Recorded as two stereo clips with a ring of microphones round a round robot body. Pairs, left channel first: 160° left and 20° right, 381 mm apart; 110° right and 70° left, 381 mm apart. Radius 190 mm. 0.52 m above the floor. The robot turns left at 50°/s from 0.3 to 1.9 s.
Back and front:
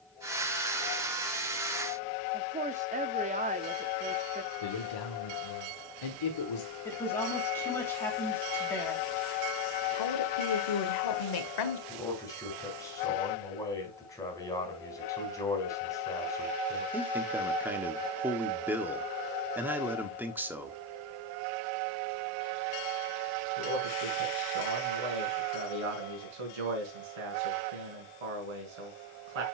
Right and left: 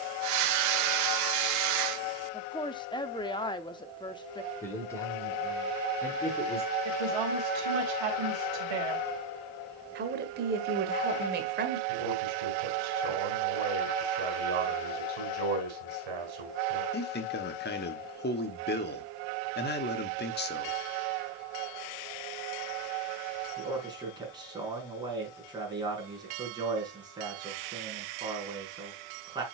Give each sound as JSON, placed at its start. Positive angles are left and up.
{"t": 2.3, "sound": "a woman speaking", "azimuth_deg": -55, "distance_m": 0.7}
{"t": 4.6, "sound": "a man speaking", "azimuth_deg": 165, "distance_m": 1.6}
{"t": 6.8, "sound": "a woman speaking", "azimuth_deg": 75, "distance_m": 3.5}
{"t": 9.9, "sound": "a woman speaking", "azimuth_deg": 130, "distance_m": 1.7}
{"t": 11.9, "sound": "a man speaking", "azimuth_deg": 75, "distance_m": 4.0}
{"t": 16.9, "sound": "a man speaking", "azimuth_deg": -100, "distance_m": 1.1}
{"t": 23.6, "sound": "a man speaking", "azimuth_deg": -10, "distance_m": 4.5}